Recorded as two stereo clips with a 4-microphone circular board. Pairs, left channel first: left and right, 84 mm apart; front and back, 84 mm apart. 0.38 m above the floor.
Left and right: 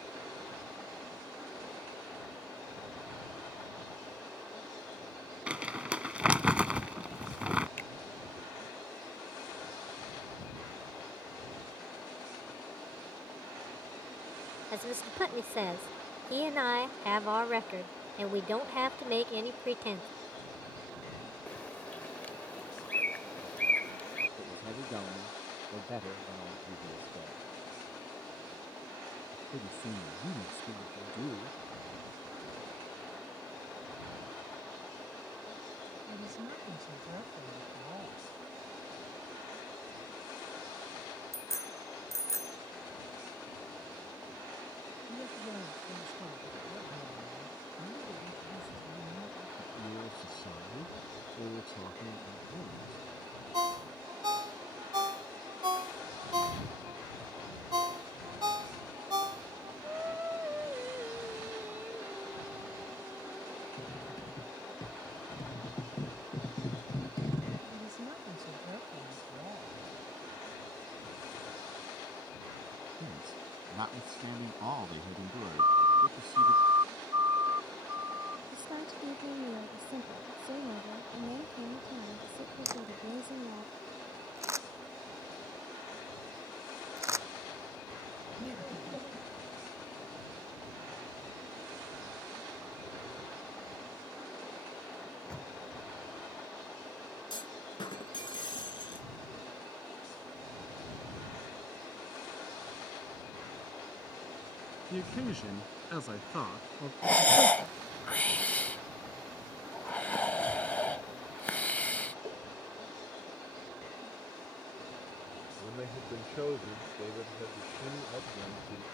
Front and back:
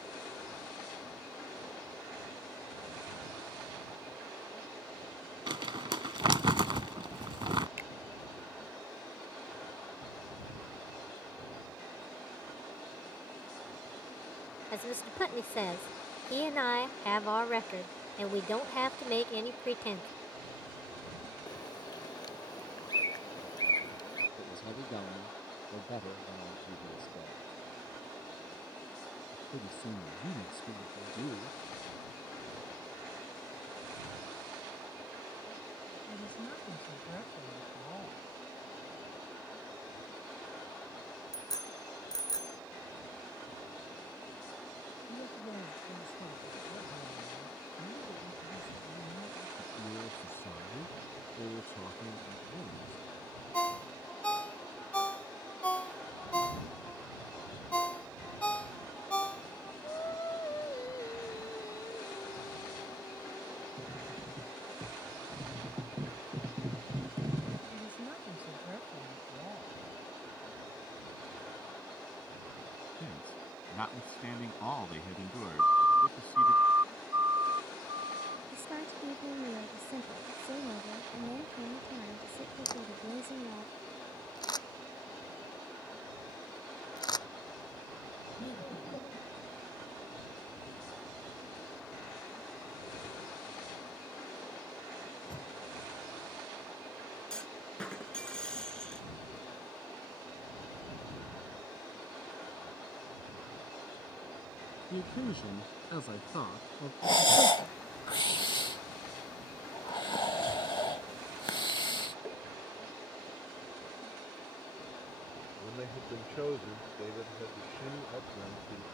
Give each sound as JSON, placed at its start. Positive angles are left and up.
{"t": 5.5, "sound": "crumpling", "azimuth_deg": -165}
{"t": 7.8, "sound": "a finger snap", "azimuth_deg": 135}
{"t": 14.7, "sound": "a woman speaking", "azimuth_deg": -50}
{"t": 21.5, "sound": "a bird", "azimuth_deg": 20}
{"t": 24.4, "sound": "a man speaking", "azimuth_deg": -20}
{"t": 29.3, "sound": "a woman speaking", "azimuth_deg": 25}
{"t": 36.1, "sound": "a woman speaking", "azimuth_deg": -70}
{"t": 41.3, "sound": "a bicycle bell", "azimuth_deg": 35}
{"t": 45.1, "sound": "a man speaking", "azimuth_deg": -5}
{"t": 49.6, "sound": "a man speaking", "azimuth_deg": 60}
{"t": 53.5, "sound": "a ringtone", "azimuth_deg": -75}
{"t": 59.8, "sound": "singing", "azimuth_deg": -30}
{"t": 63.8, "sound": "cutlery clinking", "azimuth_deg": 135}
{"t": 67.7, "sound": "a woman speaking", "azimuth_deg": -110}
{"t": 73.0, "sound": "a man speaking", "azimuth_deg": -75}
{"t": 75.6, "sound": "a siren", "azimuth_deg": -110}
{"t": 78.5, "sound": "a woman speaking", "azimuth_deg": -120}
{"t": 82.7, "sound": "a camera shutter", "azimuth_deg": -35}
{"t": 88.4, "sound": "laughter", "azimuth_deg": -5}
{"t": 95.0, "sound": "a microwave", "azimuth_deg": 10}
{"t": 97.3, "sound": "a clunk", "azimuth_deg": 80}
{"t": 104.9, "sound": "a man speaking", "azimuth_deg": 5}
{"t": 107.0, "sound": "breathing", "azimuth_deg": 20}
{"t": 112.2, "sound": "tapping", "azimuth_deg": -120}
{"t": 115.6, "sound": "a man speaking", "azimuth_deg": -130}